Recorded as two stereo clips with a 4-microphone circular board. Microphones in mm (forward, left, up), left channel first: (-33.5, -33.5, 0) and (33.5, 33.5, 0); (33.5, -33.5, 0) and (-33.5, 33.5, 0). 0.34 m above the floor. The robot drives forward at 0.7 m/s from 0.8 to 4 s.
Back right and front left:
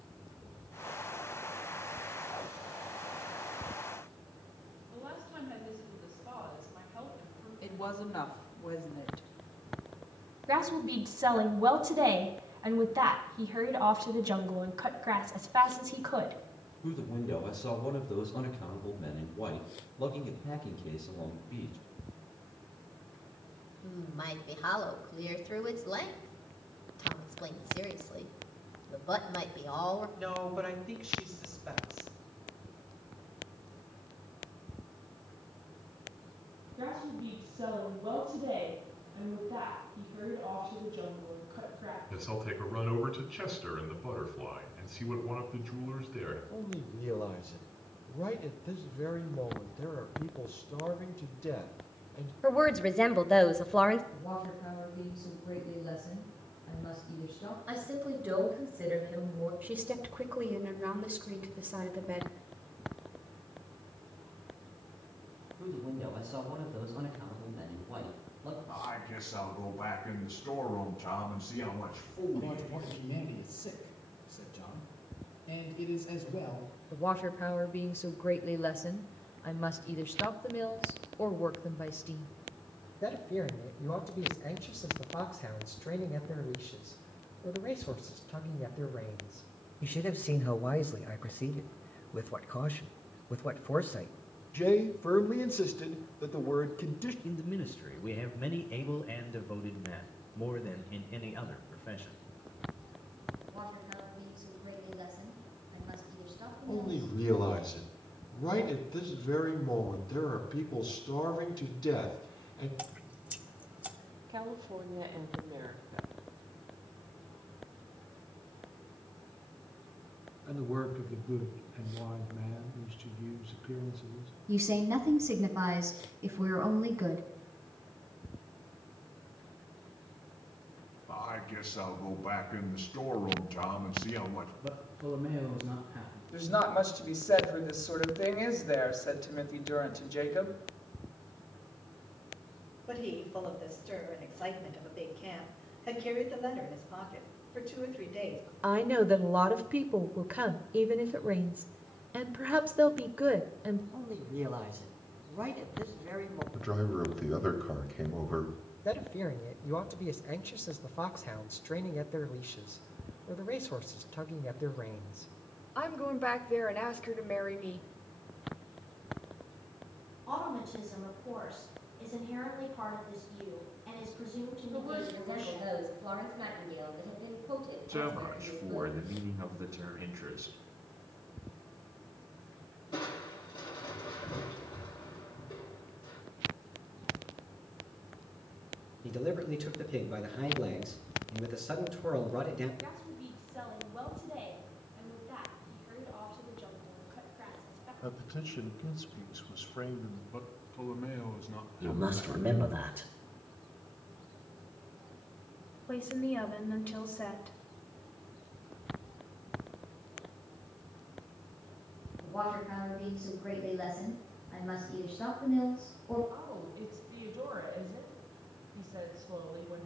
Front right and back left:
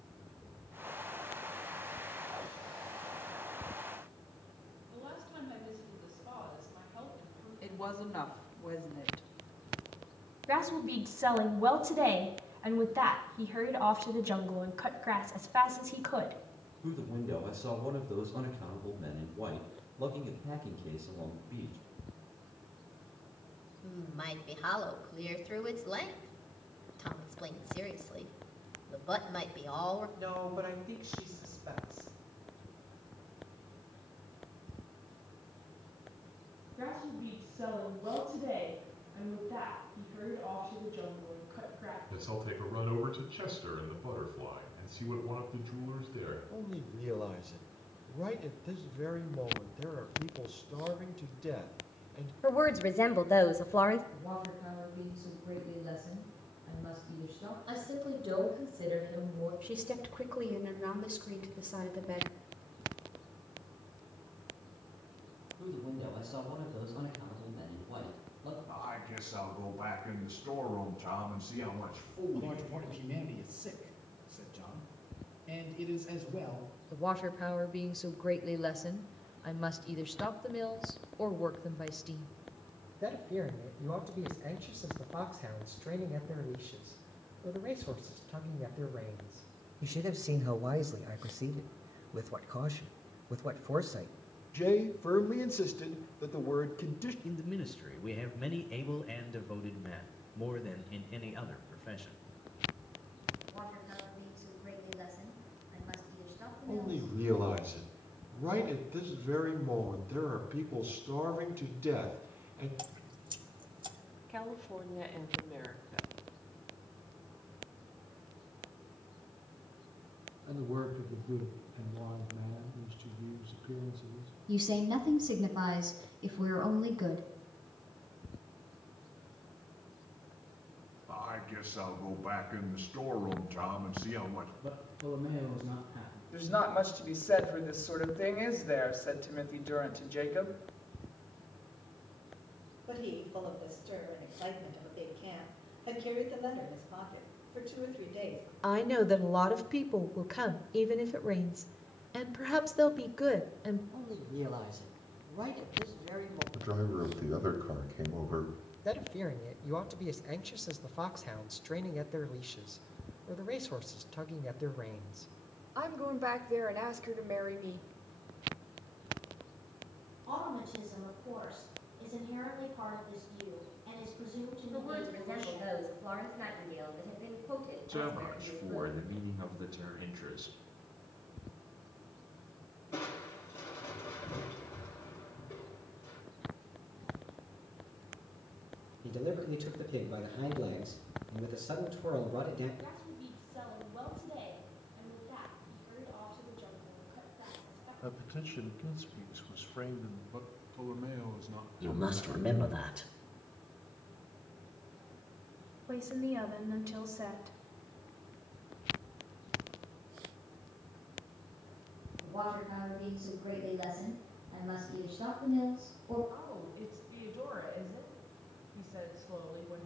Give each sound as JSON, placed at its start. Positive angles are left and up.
{"t": 4.9, "sound": "a woman speaking", "azimuth_deg": 115, "distance_m": 8.5}
{"t": 7.6, "sound": "a woman speaking", "azimuth_deg": -115, "distance_m": 2.5}
{"t": 10.5, "sound": "a woman speaking", "azimuth_deg": 80, "distance_m": 1.8}
{"t": 16.8, "sound": "a man speaking", "azimuth_deg": -170, "distance_m": 4.5}
{"t": 23.8, "sound": "a woman speaking", "azimuth_deg": -125, "distance_m": 2.0}
{"t": 30.2, "sound": "a woman speaking", "azimuth_deg": 130, "distance_m": 2.0}
{"t": 36.8, "sound": "a woman speaking", "azimuth_deg": 80, "distance_m": 9.5}
{"t": 42.1, "sound": "a man speaking", "azimuth_deg": 135, "distance_m": 4.0}
{"t": 46.5, "sound": "a man speaking", "azimuth_deg": -130, "distance_m": 1.0}
{"t": 52.4, "sound": "a woman speaking", "azimuth_deg": -55, "distance_m": 0.9}
{"t": 54.1, "sound": "a woman speaking", "azimuth_deg": -170, "distance_m": 8.0}
{"t": 57.7, "sound": "a woman speaking", "azimuth_deg": 115, "distance_m": 6.0}
{"t": 59.6, "sound": "a woman speaking", "azimuth_deg": 85, "distance_m": 1.5}
{"t": 65.6, "sound": "a man speaking", "azimuth_deg": 120, "distance_m": 9.0}
{"t": 68.7, "sound": "a man speaking", "azimuth_deg": 180, "distance_m": 8.5}
{"t": 72.3, "sound": "a man speaking", "azimuth_deg": -150, "distance_m": 6.0}
{"t": 76.9, "sound": "a woman speaking", "azimuth_deg": -130, "distance_m": 1.1}
{"t": 83.0, "sound": "a man speaking", "azimuth_deg": -170, "distance_m": 1.3}
{"t": 89.8, "sound": "a man speaking", "azimuth_deg": 165, "distance_m": 1.1}
{"t": 94.5, "sound": "a man speaking", "azimuth_deg": -85, "distance_m": 1.3}
{"t": 97.2, "sound": "a man speaking", "azimuth_deg": -120, "distance_m": 1.1}
{"t": 103.4, "sound": "a woman speaking", "azimuth_deg": 80, "distance_m": 6.5}
{"t": 106.7, "sound": "a man speaking", "azimuth_deg": -165, "distance_m": 3.0}
{"t": 112.8, "sound": "dripping", "azimuth_deg": 115, "distance_m": 0.7}
{"t": 114.3, "sound": "a woman speaking", "azimuth_deg": 50, "distance_m": 2.5}
{"t": 120.5, "sound": "a man speaking", "azimuth_deg": 135, "distance_m": 3.0}
{"t": 124.5, "sound": "a woman speaking", "azimuth_deg": 100, "distance_m": 2.5}
{"t": 131.1, "sound": "a man speaking", "azimuth_deg": -160, "distance_m": 3.0}
{"t": 134.6, "sound": "a man speaking", "azimuth_deg": 110, "distance_m": 4.5}
{"t": 136.3, "sound": "a woman speaking", "azimuth_deg": -105, "distance_m": 2.0}
{"t": 142.9, "sound": "a woman speaking", "azimuth_deg": 145, "distance_m": 6.5}
{"t": 148.6, "sound": "a woman speaking", "azimuth_deg": 50, "distance_m": 0.8}
{"t": 153.9, "sound": "a man speaking", "azimuth_deg": 115, "distance_m": 3.0}
{"t": 156.5, "sound": "a man speaking", "azimuth_deg": 140, "distance_m": 1.8}
{"t": 158.8, "sound": "a man speaking", "azimuth_deg": -130, "distance_m": 1.0}
{"t": 165.8, "sound": "a woman speaking", "azimuth_deg": 160, "distance_m": 1.1}
{"t": 170.3, "sound": "a woman speaking", "azimuth_deg": 135, "distance_m": 8.5}
{"t": 174.7, "sound": "a woman speaking", "azimuth_deg": 75, "distance_m": 6.5}
{"t": 177.9, "sound": "a man speaking", "azimuth_deg": 100, "distance_m": 2.5}
{"t": 182.9, "sound": "crushing", "azimuth_deg": -105, "distance_m": 2.0}
{"t": 189.0, "sound": "a man speaking", "azimuth_deg": 130, "distance_m": 3.5}
{"t": 192.8, "sound": "a woman speaking", "azimuth_deg": 130, "distance_m": 9.0}
{"t": 198.0, "sound": "a man speaking", "azimuth_deg": -100, "distance_m": 1.3}
{"t": 200.3, "sound": "a man speaking", "azimuth_deg": 165, "distance_m": 2.0}
{"t": 201.8, "sound": "a man speaking", "azimuth_deg": 70, "distance_m": 1.6}
{"t": 205.9, "sound": "a woman speaking", "azimuth_deg": 165, "distance_m": 1.8}
{"t": 212.2, "sound": "a woman speaking", "azimuth_deg": 145, "distance_m": 7.0}
{"t": 216.3, "sound": "a woman speaking", "azimuth_deg": 95, "distance_m": 7.0}